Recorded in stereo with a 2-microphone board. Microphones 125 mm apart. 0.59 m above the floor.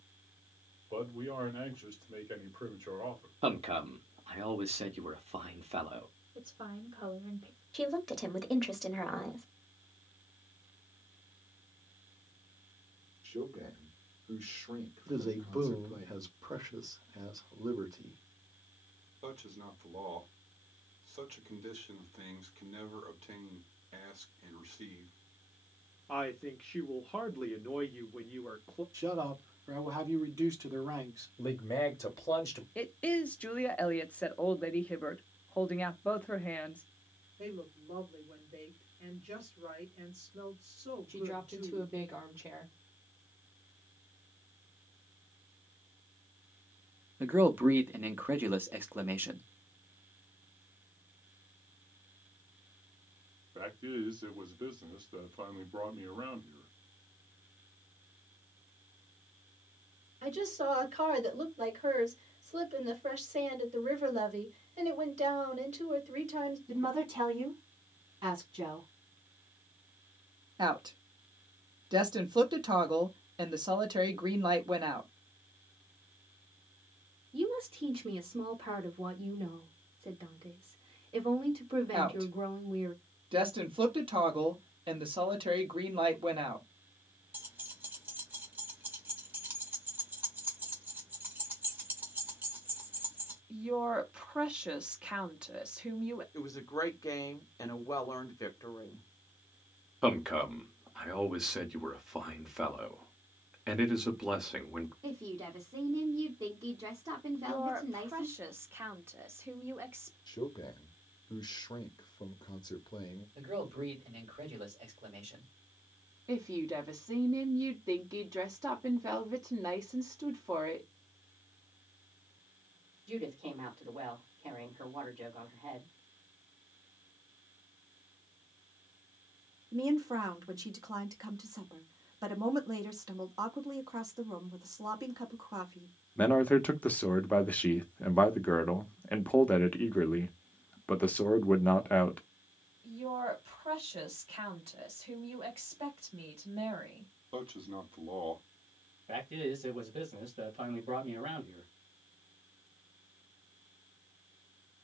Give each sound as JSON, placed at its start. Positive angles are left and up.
{"t": 0.9, "sound": "a man speaking", "side_deg": -35, "distance_m": 1.9}
{"t": 3.4, "sound": "a man speaking", "side_deg": -55, "distance_m": 1.0}
{"t": 6.3, "sound": "a woman speaking", "side_deg": -40, "distance_m": 1.9}
{"t": 7.7, "sound": "a woman speaking", "side_deg": 0, "distance_m": 1.1}
{"t": 13.2, "sound": "a man speaking", "side_deg": -65, "distance_m": 2.5}
{"t": 15.1, "sound": "a man speaking", "side_deg": -30, "distance_m": 1.2}
{"t": 19.2, "sound": "a man speaking", "side_deg": -65, "distance_m": 2.0}
{"t": 26.1, "sound": "a woman speaking", "side_deg": 5, "distance_m": 0.7}
{"t": 28.9, "sound": "a man speaking", "side_deg": -25, "distance_m": 1.2}
{"t": 31.4, "sound": "a man speaking", "side_deg": 25, "distance_m": 1.1}
{"t": 32.8, "sound": "a woman speaking", "side_deg": 10, "distance_m": 0.6}
{"t": 37.4, "sound": "a woman speaking", "side_deg": -65, "distance_m": 2.5}
{"t": 41.1, "sound": "a woman speaking", "side_deg": -15, "distance_m": 1.4}
{"t": 47.2, "sound": "a man speaking", "side_deg": -15, "distance_m": 0.6}
{"t": 53.5, "sound": "a man speaking", "side_deg": -35, "distance_m": 1.2}
{"t": 60.2, "sound": "a woman speaking", "side_deg": -75, "distance_m": 2.5}
{"t": 66.7, "sound": "a woman speaking", "side_deg": -40, "distance_m": 2.0}
{"t": 70.6, "sound": "a woman speaking", "side_deg": -35, "distance_m": 0.8}
{"t": 77.3, "sound": "a woman speaking", "side_deg": -50, "distance_m": 1.8}
{"t": 81.9, "sound": "a woman speaking", "side_deg": -45, "distance_m": 1.1}
{"t": 87.3, "sound": "keys jangling", "side_deg": -15, "distance_m": 1.2}
{"t": 93.5, "sound": "a woman speaking", "side_deg": -10, "distance_m": 0.8}
{"t": 96.3, "sound": "a woman speaking", "side_deg": 25, "distance_m": 0.9}
{"t": 100.0, "sound": "a man speaking", "side_deg": -5, "distance_m": 1.1}
{"t": 105.0, "sound": "a woman speaking", "side_deg": -30, "distance_m": 1.7}
{"t": 107.3, "sound": "a woman speaking", "side_deg": -20, "distance_m": 0.8}
{"t": 110.3, "sound": "a man speaking", "side_deg": 35, "distance_m": 0.9}
{"t": 113.3, "sound": "a man speaking", "side_deg": -70, "distance_m": 3.0}
{"t": 116.3, "sound": "a woman speaking", "side_deg": -25, "distance_m": 1.3}
{"t": 123.1, "sound": "a woman speaking", "side_deg": -75, "distance_m": 2.5}
{"t": 129.7, "sound": "a woman speaking", "side_deg": -30, "distance_m": 1.0}
{"t": 136.2, "sound": "a man speaking", "side_deg": 15, "distance_m": 0.6}
{"t": 142.8, "sound": "a woman speaking", "side_deg": -50, "distance_m": 1.9}
{"t": 147.3, "sound": "a man speaking", "side_deg": -45, "distance_m": 1.0}
{"t": 149.1, "sound": "a man speaking", "side_deg": -70, "distance_m": 2.5}